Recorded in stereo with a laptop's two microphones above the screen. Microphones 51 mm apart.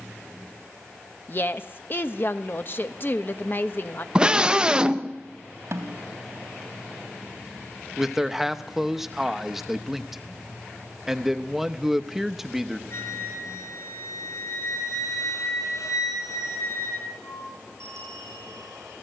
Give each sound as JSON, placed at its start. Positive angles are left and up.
{"t": 1.3, "sound": "a woman speaking", "side_deg": 45, "distance_m": 1.2}
{"t": 4.2, "sound": "a scream", "side_deg": -20, "distance_m": 1.0}
{"t": 5.7, "sound": "a snare drum", "side_deg": -60, "distance_m": 3.0}
{"t": 8.0, "sound": "a man speaking", "side_deg": -5, "distance_m": 0.8}
{"t": 12.9, "sound": "a flute", "side_deg": 80, "distance_m": 4.5}
{"t": 17.8, "sound": "a bell", "side_deg": -65, "distance_m": 8.0}